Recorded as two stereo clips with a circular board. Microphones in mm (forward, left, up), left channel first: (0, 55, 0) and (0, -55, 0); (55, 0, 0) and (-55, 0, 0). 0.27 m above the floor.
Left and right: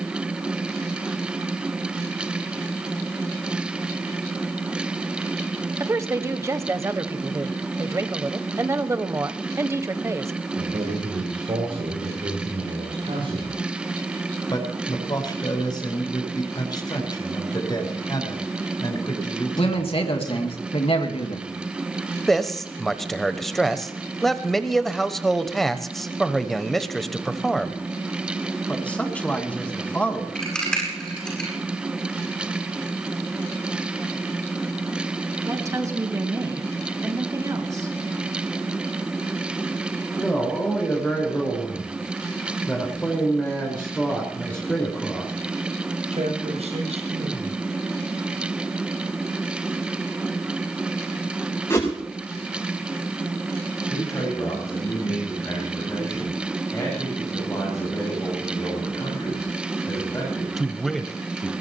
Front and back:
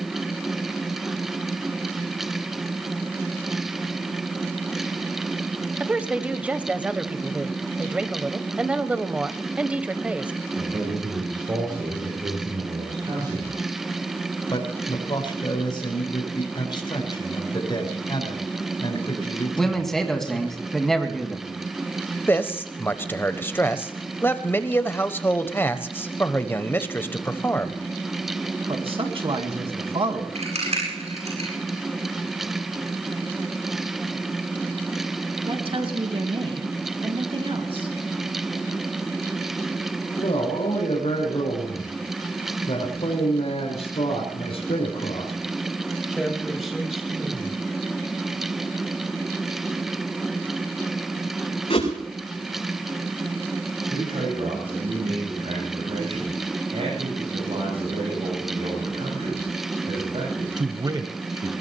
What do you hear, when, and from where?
5.8 s a woman speaking: 115° right, 1.1 m
10.6 s a man speaking: 130° right, 8.5 m
14.5 s a man speaking: 40° left, 5 m
19.6 s a man speaking: 85° left, 2 m
22.3 s a man speaking: 10° left, 1.1 m
28.7 s a man speaking: 165° left, 2 m
30.4 s a rattle: 175° left, 8 m
35.5 s a woman speaking: 150° right, 2.5 m
40.2 s a man speaking: 10° left, 4 m
46.1 s a man speaking: 95° right, 8.5 m
51.7 s a whoosh: 25° left, 5 m
53.9 s a man speaking: 155° left, 10 m
60.6 s a man speaking: 175° left, 1.1 m